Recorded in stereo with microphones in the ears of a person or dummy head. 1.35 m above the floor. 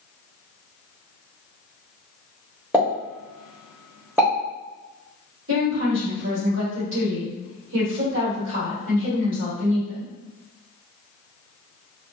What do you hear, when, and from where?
2.7 s a pop: 10° right (ahead or behind), 0.9 m
5.5 s a woman speaking: 65° right (ahead or behind), 1.5 m